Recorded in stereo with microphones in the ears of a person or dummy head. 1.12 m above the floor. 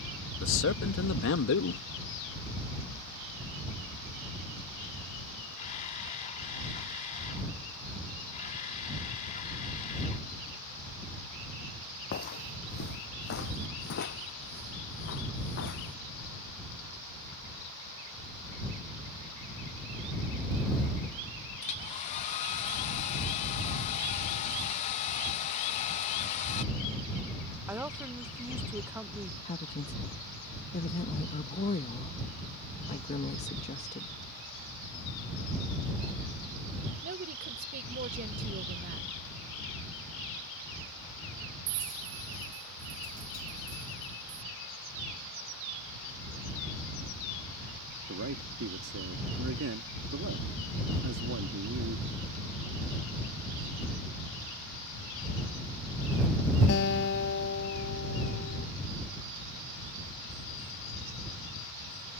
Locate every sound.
0.4 s a man speaking: 70° left (ahead or behind)
5.6 s a camera shutter: 40° left (ahead or behind)
12.1 s footsteps: 50° left (ahead or behind); by 16.0 s 65° left (ahead or behind)
21.6 s a hair dryer: 40° left (ahead or behind)
27.7 s a woman speaking: 5° right (ahead or behind)
29.4 s a woman speaking: 35° left (ahead or behind)
37.0 s a woman speaking: 45° right (ahead or behind)
41.7 s a clink: 40° right (ahead or behind)
48.1 s a man speaking: 75° right (ahead or behind)
56.7 s a guitar: 65° left (ahead or behind)